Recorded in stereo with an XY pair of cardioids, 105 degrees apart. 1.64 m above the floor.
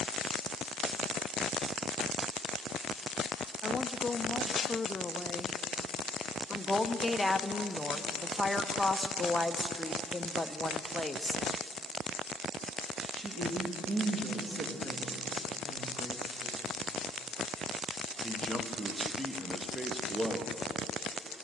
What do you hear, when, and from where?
3.6 s a woman speaking: 20° left, 0.5 m
6.5 s a woman speaking: 15° left, 0.6 m
13.2 s a woman speaking: 40° right, 2.5 m
18.2 s a man speaking: 15° right, 1.2 m